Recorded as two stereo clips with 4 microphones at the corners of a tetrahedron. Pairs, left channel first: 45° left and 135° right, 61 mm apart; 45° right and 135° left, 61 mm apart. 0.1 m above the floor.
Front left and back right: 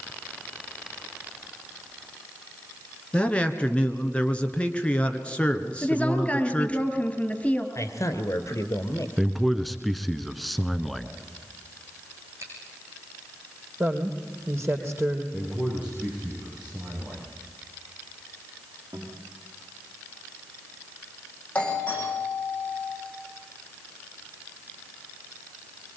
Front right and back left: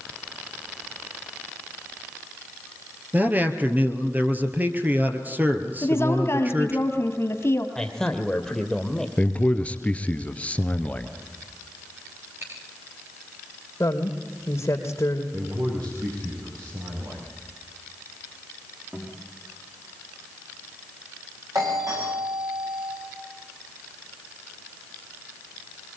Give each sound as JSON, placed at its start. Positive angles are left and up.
{"t": 3.1, "sound": "a man speaking", "azimuth_deg": 100, "distance_m": 1.9}
{"t": 5.8, "sound": "a woman speaking", "azimuth_deg": -15, "distance_m": 2.5}
{"t": 7.8, "sound": "a man speaking", "azimuth_deg": 35, "distance_m": 2.0}
{"t": 9.2, "sound": "a man speaking", "azimuth_deg": -40, "distance_m": 1.2}
{"t": 12.4, "sound": "chewing", "azimuth_deg": -175, "distance_m": 7.0}
{"t": 13.8, "sound": "a woman speaking", "azimuth_deg": -85, "distance_m": 4.0}
{"t": 15.3, "sound": "a man speaking", "azimuth_deg": 155, "distance_m": 7.5}
{"t": 18.9, "sound": "a guitar", "azimuth_deg": -155, "distance_m": 8.5}
{"t": 21.6, "sound": "a doorbell", "azimuth_deg": 115, "distance_m": 10.0}